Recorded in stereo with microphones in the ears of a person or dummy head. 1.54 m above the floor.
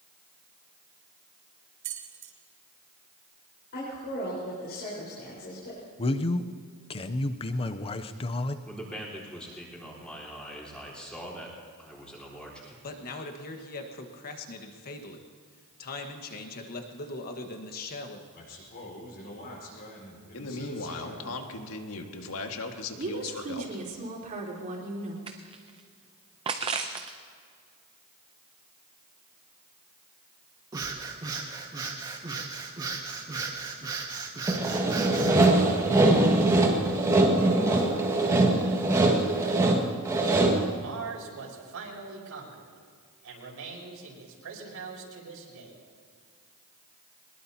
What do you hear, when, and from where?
1.8 s keys jangling: 65° right (ahead or behind), 2.5 m
3.7 s a woman speaking: 55° left (ahead or behind), 4.5 m
6.0 s a man speaking: 30° left (ahead or behind), 0.7 m
8.7 s a man speaking: 10° left (ahead or behind), 4 m
12.8 s a man speaking: 50° left (ahead or behind), 1.6 m
18.3 s a man speaking: 50° left (ahead or behind), 5 m
20.3 s a man speaking: 75° left (ahead or behind), 1.9 m
23.0 s a woman speaking: 40° right (ahead or behind), 3.5 m
25.3 s crushing: 20° right (ahead or behind), 0.7 m
30.7 s breathing: 20° right (ahead or behind), 1.7 m
34.5 s sawing: 20° right (ahead or behind), 1.8 m
40.8 s a man speaking: 80° right, 5 m